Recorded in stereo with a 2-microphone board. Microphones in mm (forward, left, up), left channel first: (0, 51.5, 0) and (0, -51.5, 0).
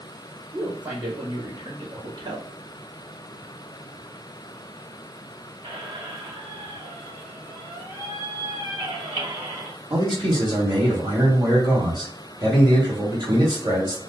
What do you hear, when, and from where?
0.5 s a man speaking: 55° right (ahead or behind), 0.8 m; by 2.5 s 60° right (ahead or behind), 2 m
5.6 s a squeak: 70° right (ahead or behind), 1.4 m
9.9 s a man speaking: 45° right (ahead or behind), 1.3 m